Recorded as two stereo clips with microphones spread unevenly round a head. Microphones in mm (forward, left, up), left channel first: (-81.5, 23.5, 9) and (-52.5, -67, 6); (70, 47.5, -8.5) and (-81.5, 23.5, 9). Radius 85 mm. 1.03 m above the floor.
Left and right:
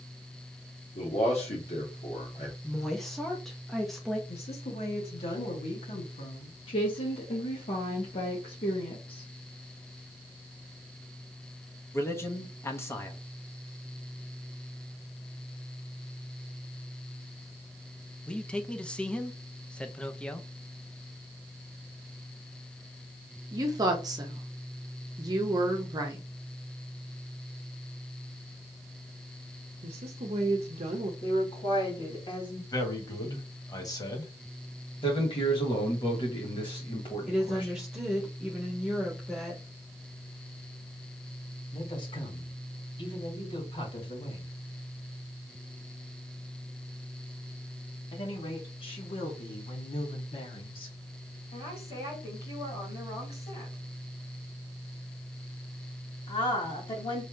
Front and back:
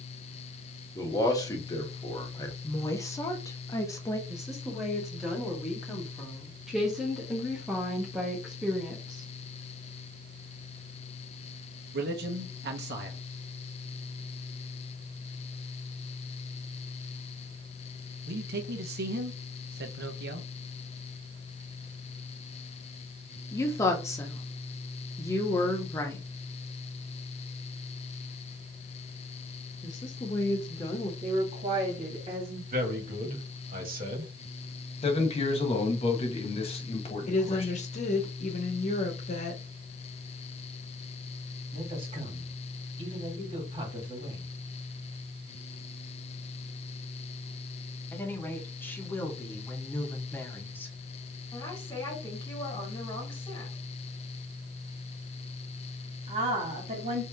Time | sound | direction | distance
0.9 | a man speaking | 75° left | 1.2 m
2.6 | a woman speaking | 20° left | 0.7 m
4.3 | a woman speaking | 100° left | 2.0 m
6.7 | a woman speaking | 95° left | 1.0 m
11.9 | a man speaking | 170° left | 0.9 m
18.3 | a man speaking | 175° right | 0.8 m
23.5 | a woman speaking | 50° right | 0.8 m
29.8 | a woman speaking | 60° right | 0.7 m
31.2 | a woman speaking | 140° left | 2 m
32.7 | a man speaking | 155° left | 1.6 m
35.0 | a man speaking | 55° left | 1.3 m
37.3 | a woman speaking | 10° left | 1.0 m
41.7 | a man speaking | 130° left | 2.5 m
48.1 | a woman speaking | 80° left | 1.3 m
51.5 | a woman speaking | 80° left | 2 m
56.3 | a woman speaking | 140° left | 1.6 m